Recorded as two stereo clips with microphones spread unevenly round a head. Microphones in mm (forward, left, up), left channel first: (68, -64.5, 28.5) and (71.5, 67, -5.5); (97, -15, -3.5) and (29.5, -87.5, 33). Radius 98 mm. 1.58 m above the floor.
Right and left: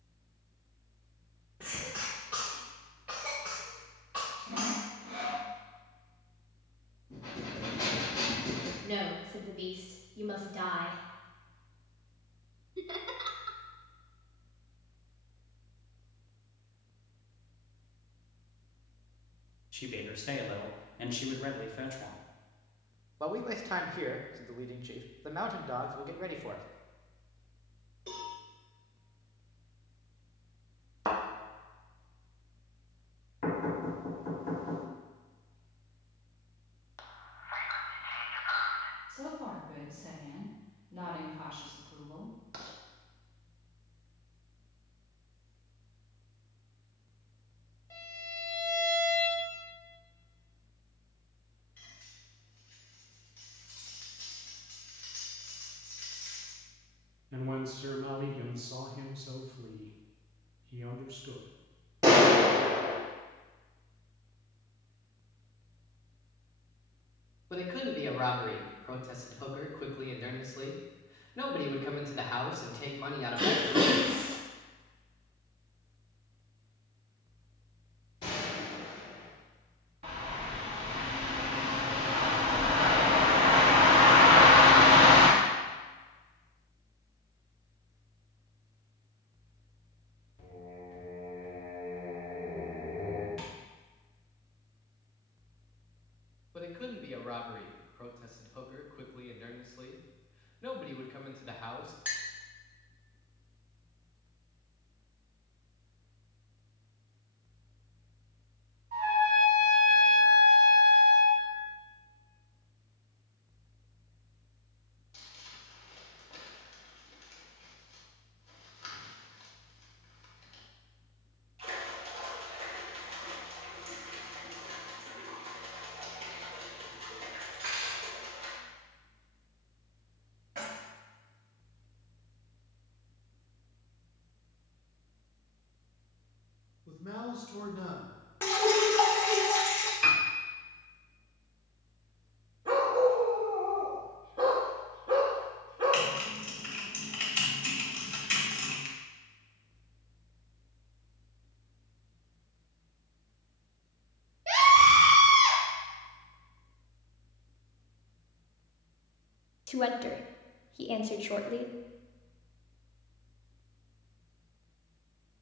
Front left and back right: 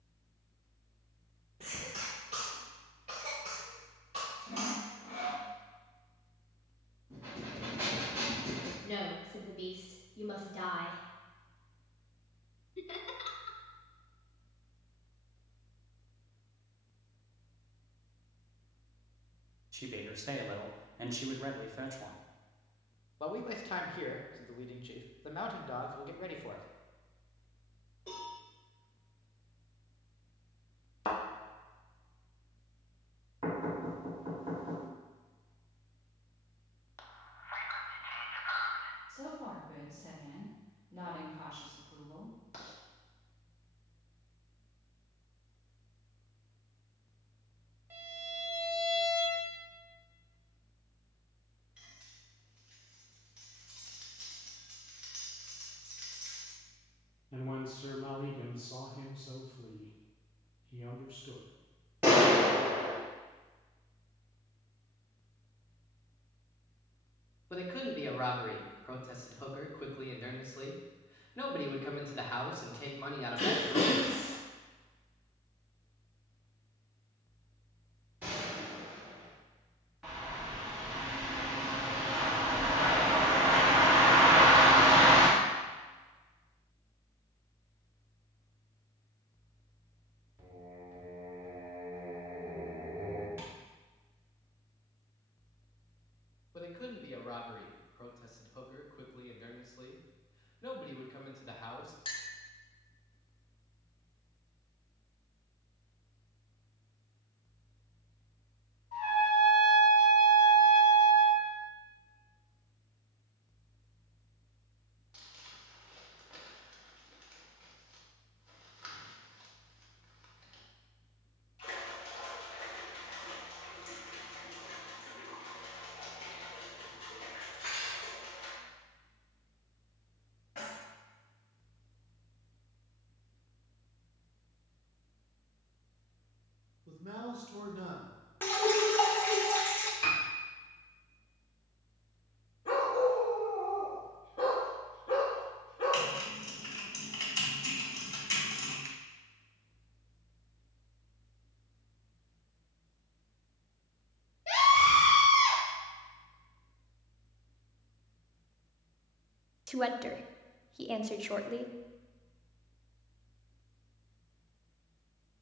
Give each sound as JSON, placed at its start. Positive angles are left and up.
{"t": 1.6, "sound": "a cough", "azimuth_deg": 175, "distance_m": 0.8}
{"t": 4.5, "sound": "sawing", "azimuth_deg": 130, "distance_m": 1.2}
{"t": 7.1, "sound": "breathing", "azimuth_deg": -120, "distance_m": 0.9}
{"t": 8.8, "sound": "a woman speaking", "azimuth_deg": 75, "distance_m": 1.0}
{"t": 12.8, "sound": "laughter", "azimuth_deg": 30, "distance_m": 0.6}
{"t": 19.7, "sound": "a man speaking", "azimuth_deg": -80, "distance_m": 0.8}
{"t": 23.2, "sound": "a man speaking", "azimuth_deg": 30, "distance_m": 0.6}
{"t": 28.1, "sound": "a cowbell", "azimuth_deg": 135, "distance_m": 1.2}
{"t": 31.1, "sound": "a thud", "azimuth_deg": 25, "distance_m": 0.9}
{"t": 33.4, "sound": "knocking", "azimuth_deg": -105, "distance_m": 1.9}
{"t": 37.0, "sound": "a man speaking", "azimuth_deg": -25, "distance_m": 0.9}
{"t": 39.1, "sound": "a woman speaking", "azimuth_deg": 150, "distance_m": 1.5}
{"t": 42.5, "sound": "writing", "azimuth_deg": 100, "distance_m": 0.7}
{"t": 47.9, "sound": "a violin", "azimuth_deg": -130, "distance_m": 0.7}
{"t": 51.8, "sound": "cutlery clinking", "azimuth_deg": -120, "distance_m": 0.7}
{"t": 57.3, "sound": "a man speaking", "azimuth_deg": 115, "distance_m": 0.7}
{"t": 62.0, "sound": "a clap", "azimuth_deg": 170, "distance_m": 0.8}
{"t": 67.5, "sound": "a man speaking", "azimuth_deg": -30, "distance_m": 1.2}
{"t": 73.4, "sound": "throat clearing", "azimuth_deg": 30, "distance_m": 0.8}
{"t": 78.2, "sound": "a gunshot", "azimuth_deg": -90, "distance_m": 1.6}
{"t": 80.0, "sound": "a bird", "azimuth_deg": 155, "distance_m": 0.6}
{"t": 90.4, "sound": "singing", "azimuth_deg": -90, "distance_m": 1.8}
{"t": 93.4, "sound": "tapping", "azimuth_deg": -165, "distance_m": 0.7}
{"t": 96.5, "sound": "a man speaking", "azimuth_deg": -15, "distance_m": 1.2}
{"t": 102.0, "sound": "a clink", "azimuth_deg": 0, "distance_m": 0.8}
{"t": 108.9, "sound": "a trumpet", "azimuth_deg": 90, "distance_m": 1.1}
{"t": 115.1, "sound": "crumpling", "azimuth_deg": -55, "distance_m": 1.3}
{"t": 121.6, "sound": "a splash", "azimuth_deg": 75, "distance_m": 0.7}
{"t": 127.6, "sound": "cutlery clinking", "azimuth_deg": 105, "distance_m": 1.5}
{"t": 130.6, "sound": "keys jangling", "azimuth_deg": 80, "distance_m": 1.5}
{"t": 136.9, "sound": "a man speaking", "azimuth_deg": -135, "distance_m": 0.7}
{"t": 138.4, "sound": "dripping", "azimuth_deg": -35, "distance_m": 0.7}
{"t": 140.0, "sound": "a piano", "azimuth_deg": -20, "distance_m": 1.4}
{"t": 142.7, "sound": "a dog barking", "azimuth_deg": 50, "distance_m": 1.0}
{"t": 145.9, "sound": "typing on a keyboard", "azimuth_deg": -15, "distance_m": 1.3}
{"t": 148.8, "sound": "a finger snap", "azimuth_deg": -75, "distance_m": 0.7}
{"t": 154.5, "sound": "a scream", "azimuth_deg": 60, "distance_m": 1.1}
{"t": 159.7, "sound": "a woman speaking", "azimuth_deg": -40, "distance_m": 0.6}